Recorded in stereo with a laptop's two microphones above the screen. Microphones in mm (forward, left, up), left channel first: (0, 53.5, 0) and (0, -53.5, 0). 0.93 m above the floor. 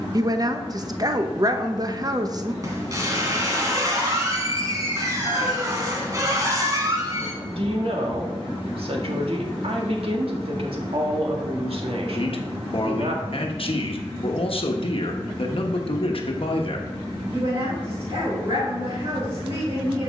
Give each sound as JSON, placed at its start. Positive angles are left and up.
{"t": 0.1, "sound": "a woman speaking", "side_deg": -40, "distance_m": 0.6}
{"t": 2.6, "sound": "a squeak", "side_deg": -30, "distance_m": 1.6}
{"t": 7.5, "sound": "a woman speaking", "side_deg": -65, "distance_m": 1.7}
{"t": 12.2, "sound": "a man speaking", "side_deg": 60, "distance_m": 1.1}
{"t": 17.3, "sound": "a woman speaking", "side_deg": -35, "distance_m": 3.5}